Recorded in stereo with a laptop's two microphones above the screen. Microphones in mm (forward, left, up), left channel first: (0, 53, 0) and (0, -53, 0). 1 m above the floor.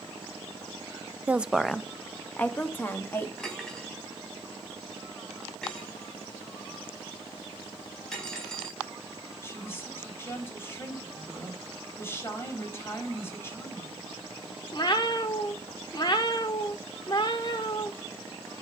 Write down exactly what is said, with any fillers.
Hillsborough, April tenth, eight. She was such a gentle, shrinking girl, as shy and retiring as a child. Meow, meow, meow.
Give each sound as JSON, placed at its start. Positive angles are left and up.
{"t": 1.3, "sound": "a woman speaking", "side_deg": -15, "distance_m": 0.5}
{"t": 3.4, "sound": "cutlery clinking", "side_deg": 5, "distance_m": 4.5}
{"t": 9.4, "sound": "a woman speaking", "side_deg": 25, "distance_m": 4.5}
{"t": 14.7, "sound": "a cat meowing", "side_deg": 45, "distance_m": 0.9}